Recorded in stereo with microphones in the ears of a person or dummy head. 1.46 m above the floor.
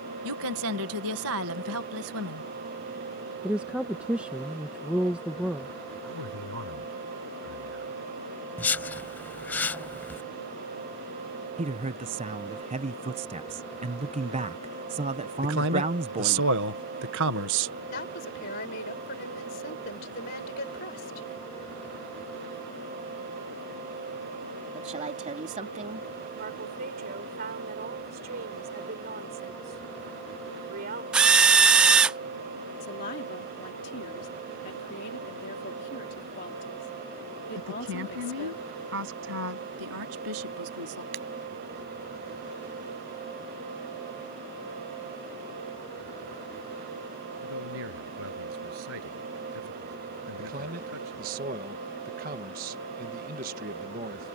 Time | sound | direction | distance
0.2 | a woman speaking | 80° right | ?
3.4 | a woman speaking | 5° right (ahead or behind) | ?
6.0 | a man speaking | 85° right | ?
8.6 | a whoosh | 10° left (ahead or behind) | ?
11.6 | a man speaking | 35° right (ahead or behind) | ?
15.4 | a man speaking | 65° right (ahead or behind) | ?
17.9 | a woman speaking | 55° left (ahead or behind) | ?
24.7 | a woman speaking | 30° right (ahead or behind) | ?
26.4 | a woman speaking | 45° right (ahead or behind) | ?
31.1 | a drill | 5° right (ahead or behind) | ?
32.8 | a woman speaking | 50° left (ahead or behind) | ?
37.5 | a woman speaking | 70° right (ahead or behind) | ?
39.8 | a woman speaking | 80° right | ?
41.1 | breaking glass | 70° right (ahead or behind) | ?
47.4 | a man speaking | 80° right | ?
50.4 | a man speaking | 40° right (ahead or behind) | ?